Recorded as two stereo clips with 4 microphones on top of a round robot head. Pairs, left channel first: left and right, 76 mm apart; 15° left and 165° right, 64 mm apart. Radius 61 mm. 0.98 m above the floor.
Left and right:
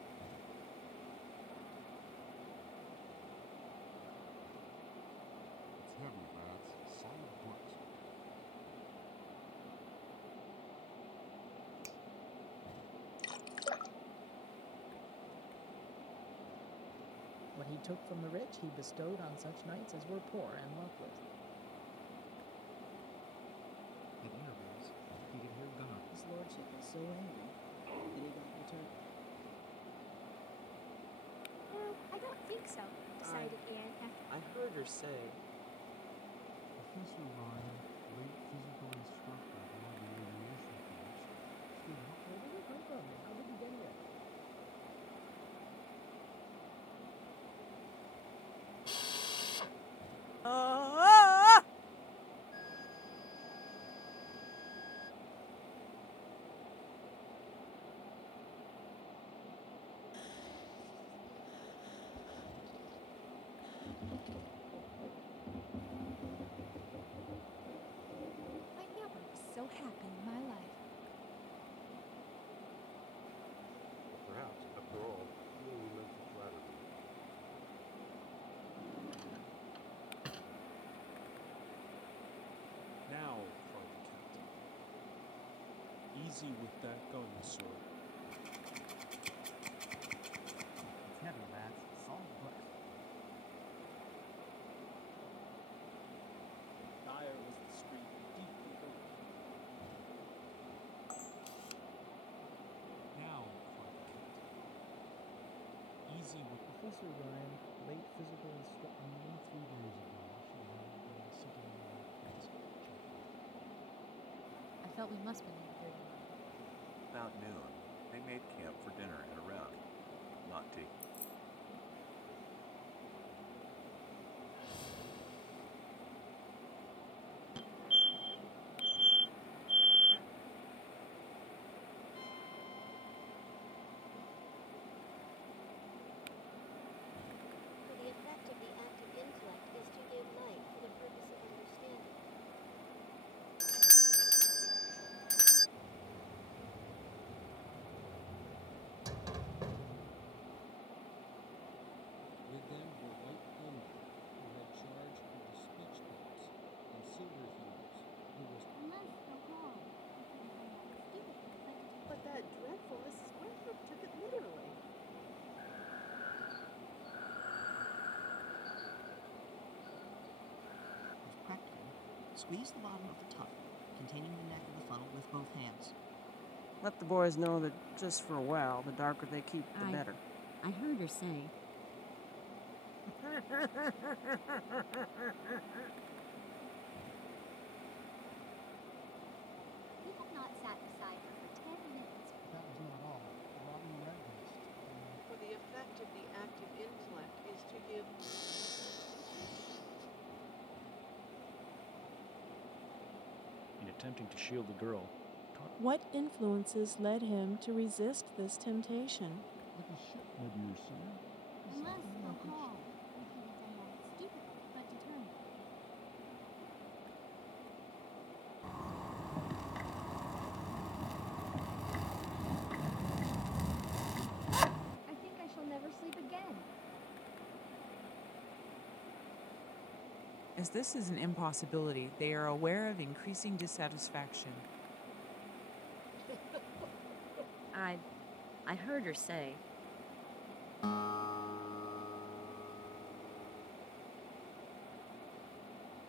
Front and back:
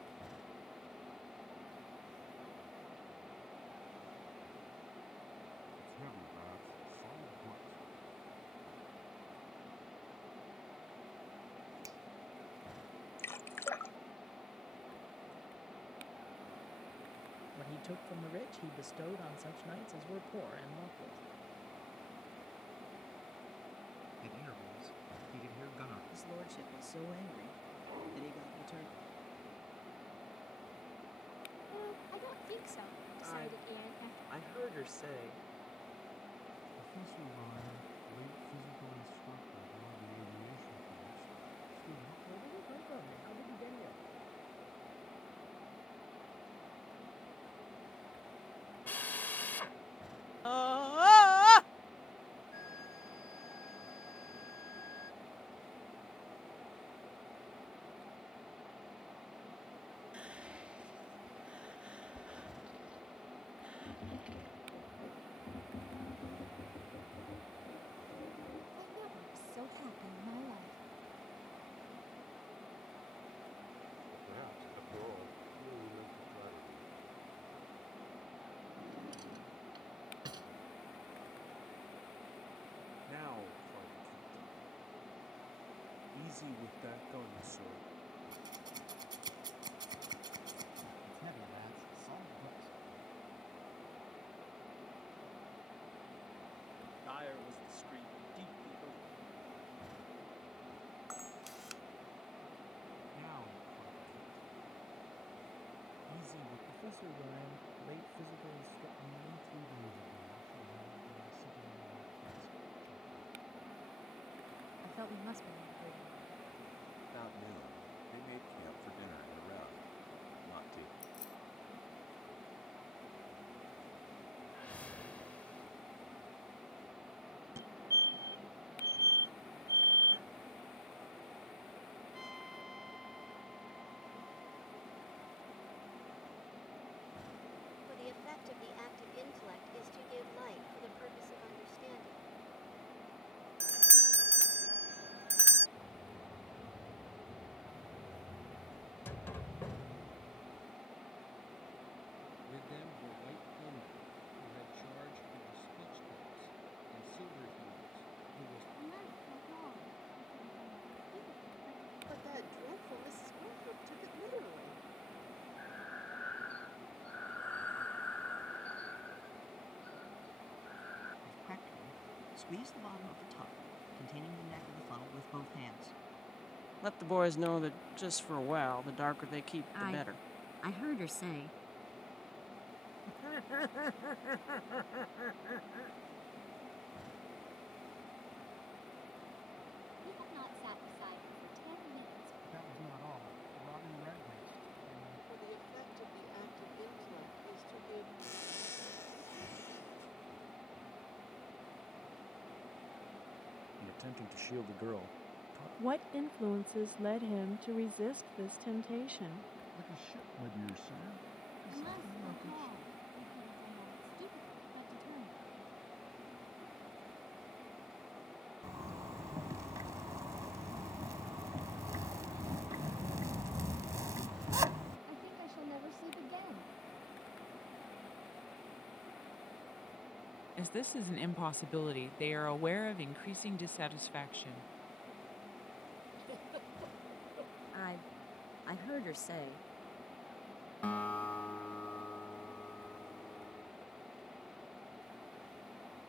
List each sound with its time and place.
5.8 s a man speaking: 105° right
11.8 s a finger snap: 140° right
13.2 s dripping: 65° left
17.6 s a man speaking: 85° right
24.2 s a man speaking: 115° left
26.1 s a man speaking: 105° left
27.9 s a clunk: 120° right
31.7 s a woman speaking: 40° left
33.2 s a woman speaking: 85° right
36.8 s a man speaking: 50° left
42.3 s a man speaking: 60° left
48.9 s a drill: 75° left
50.5 s a scream: 75° left
52.5 s a flute: 50° left
60.1 s whispering: 120° left
63.9 s tapping: 5° left
68.8 s a woman speaking: 175° right
74.1 s a man speaking: 140° right
78.7 s a drawer: 170° right
83.1 s a man speaking: 115° right
88.3 s scissors: 170° right
91.1 s a man speaking: 155° right
97.0 s a man speaking: 115° left
101.1 s a camera shutter: 105° left
103.1 s a man speaking: 105° right
106.7 s a man speaking: 145° left
109.0 s a man speaking: 115° right
114.8 s a woman speaking: 125° right
117.0 s a man speaking: 30° right
121.0 s keys jangling: 25° left
124.5 s a whoosh: 80° left
127.6 s a fire alarm: 165° right
132.1 s a trumpet: 110° left
137.9 s a woman speaking: 95° left
143.6 s a doorbell: 170° left
145.8 s a sliding door: 55° right
152.5 s a man speaking: 85° left
158.8 s a woman speaking: 70° right
162.1 s a woman speaking: 155° left
165.6 s breathing: 80° left
171.2 s a man speaking: 70° right
176.8 s a woman speaking: 100° left
179.7 s a woman speaking: 105° left
183.1 s laughter: 45° left
190.1 s a woman speaking: 140° right
192.4 s a man speaking: 125° left
195.3 s a woman speaking: 10° left
198.2 s a zipper: 60° left
203.8 s a man speaking: 165° right
205.8 s a woman speaking: 95° right
209.8 s a man speaking: 115° left
211.7 s a woman speaking: 135° right
218.6 s a zipper: 175° right
225.1 s a woman speaking: 175° right
230.6 s a woman speaking: 65° left
236.2 s a giggle: 140° right
237.7 s a woman speaking: 15° right
240.8 s a guitar: 80° left